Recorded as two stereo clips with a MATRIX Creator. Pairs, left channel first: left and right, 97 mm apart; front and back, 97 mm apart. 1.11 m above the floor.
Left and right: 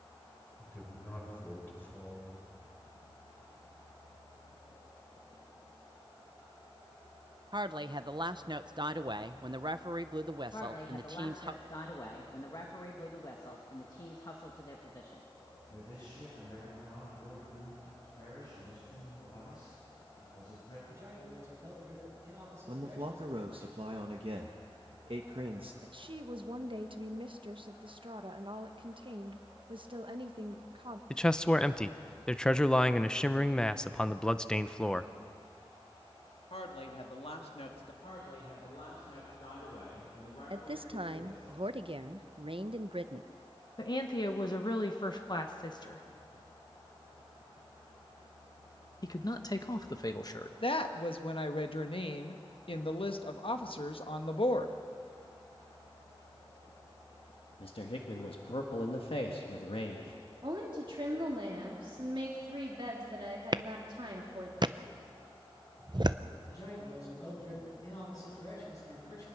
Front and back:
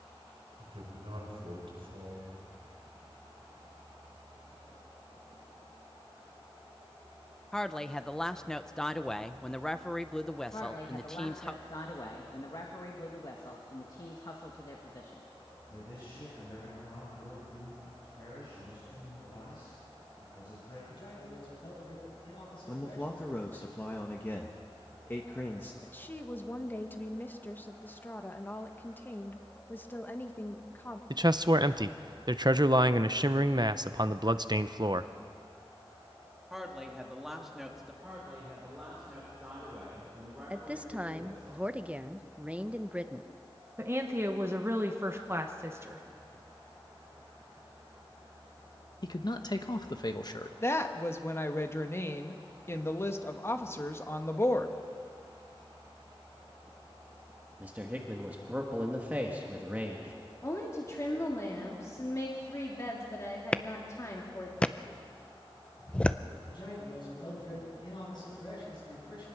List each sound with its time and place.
0.6 s a man speaking: 160° left, 6.5 m
7.5 s a woman speaking: 80° right, 0.7 m
10.5 s a woman speaking: 45° left, 1.6 m
15.7 s a man speaking: 40° left, 6 m
20.9 s a man speaking: 25° right, 7.5 m
22.7 s a man speaking: 65° right, 1.0 m
25.8 s a woman speaking: 65° right, 1.2 m
31.1 s a man speaking: 170° left, 0.6 m
36.5 s a woman speaking: 95° left, 1.9 m
38.0 s a woman speaking: 105° left, 4.5 m
40.5 s a woman speaking: 105° right, 0.7 m
43.8 s a woman speaking: 120° left, 1.1 m
49.0 s a man speaking: 40° left, 1.2 m
50.6 s a woman speaking: 65° left, 1.2 m
57.6 s a man speaking: 110° left, 1.5 m
60.4 s a woman speaking: 55° right, 2 m
63.5 s a clap: 75° right, 0.5 m
66.5 s a man speaking: 40° left, 10 m